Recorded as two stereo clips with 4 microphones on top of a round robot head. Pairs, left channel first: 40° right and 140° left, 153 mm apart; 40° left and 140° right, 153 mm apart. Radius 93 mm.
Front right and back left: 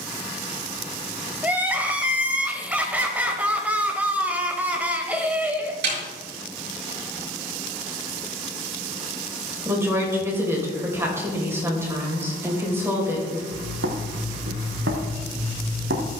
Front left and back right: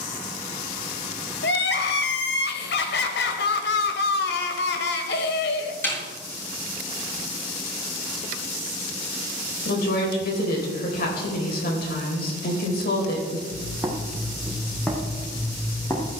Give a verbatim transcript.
Well, George visited her captivity sometimes and consoled it.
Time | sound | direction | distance
1.4 | crying | 60° left | 1.3 m
5.8 | a snare drum | 115° left | 5.5 m
9.7 | a woman speaking | 65° left | 4 m
13.5 | footsteps | 145° left | 2.5 m